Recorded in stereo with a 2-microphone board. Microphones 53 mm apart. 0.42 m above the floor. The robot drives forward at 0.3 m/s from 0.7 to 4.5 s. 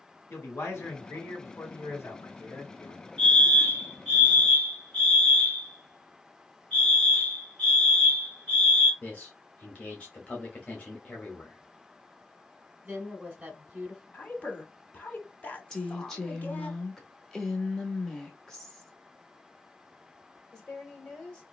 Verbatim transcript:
You'll be wiser and greedier before the year is out, my dear. This engaged the public attention everywhere. Then there was that beautiful Piper. Pipe that D J song again. Monk in the mix. Is there any news?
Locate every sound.
0.3 s a man speaking: 50° left (ahead or behind), 1.9 m; by 3.1 s 45° left (ahead or behind), 2 m
3.2 s a fire alarm: 15° left (ahead or behind), 2 m
9.0 s a man speaking: 25° left (ahead or behind), 1.1 m
12.8 s a woman speaking: 30° right (ahead or behind), 1.2 m
14.1 s a woman speaking: 25° left (ahead or behind), 0.9 m
15.7 s a woman speaking: 5° left (ahead or behind), 0.7 m
20.5 s a woman speaking: 15° left (ahead or behind), 1.7 m